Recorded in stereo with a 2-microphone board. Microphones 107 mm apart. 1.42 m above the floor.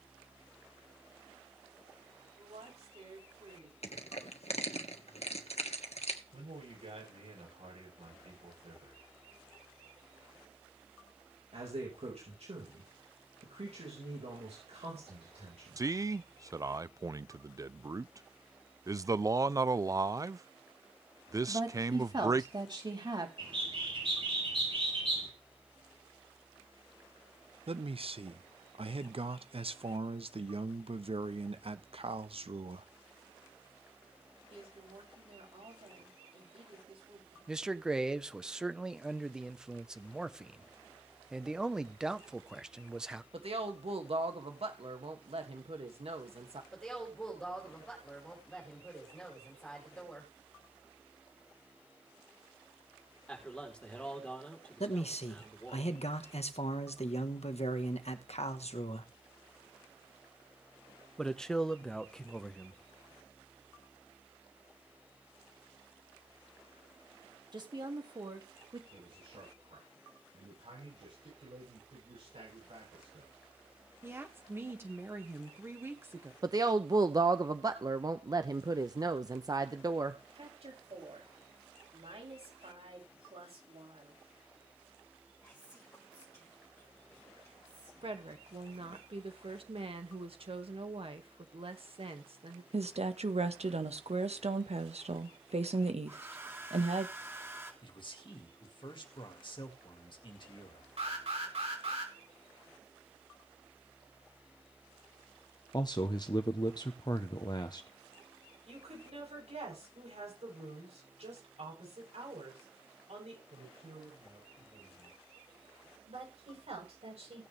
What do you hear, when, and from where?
2.4 s a woman speaking: 85° right, 7.5 m
3.8 s crushing: 80° left, 1.7 m
6.3 s a man speaking: 85° right, 9.5 m
11.5 s a man speaking: 80° right, 5 m
15.8 s a man speaking: 30° right (ahead or behind), 0.5 m
21.5 s a woman speaking: 45° right (ahead or behind), 3.5 m
23.4 s a bird: 55° right (ahead or behind), 6 m
27.7 s a man speaking: 60° right (ahead or behind), 1.0 m
34.5 s a woman speaking: 70° right (ahead or behind), 7.5 m
37.5 s a man speaking: 5° right (ahead or behind), 0.9 m
43.3 s a woman speaking: 65° right (ahead or behind), 2 m
46.7 s a woman speaking: 10° left (ahead or behind), 5 m
53.3 s a man speaking: 10° left (ahead or behind), 4 m
54.8 s a man speaking: 85° left, 1.4 m
61.2 s a man speaking: 5° left (ahead or behind), 1.2 m
67.5 s a woman speaking: 45° right (ahead or behind), 2.5 m
68.9 s a man speaking: 85° right, 9.5 m
74.0 s a woman speaking: 20° right (ahead or behind), 1.9 m
76.4 s a woman speaking: 35° right (ahead or behind), 0.7 m
80.3 s a woman speaking: 70° right (ahead or behind), 7.5 m
85.4 s whispering: 25° left (ahead or behind), 1.6 m
88.0 s a woman speaking: 60° right (ahead or behind), 2.0 m
92.7 s a woman speaking: 80° right, 1.5 m
96.1 s a hair dryer: 25° right (ahead or behind), 3 m
97.8 s a man speaking: 50° left (ahead or behind), 2 m
101.0 s an alarm: 70° right (ahead or behind), 4.5 m
105.7 s a man speaking: 40° left (ahead or behind), 1.0 m
108.7 s a woman speaking: 90° right, 9 m
113.5 s a man speaking: 70° right (ahead or behind), 9 m
116.1 s a woman speaking: 75° right (ahead or behind), 9 m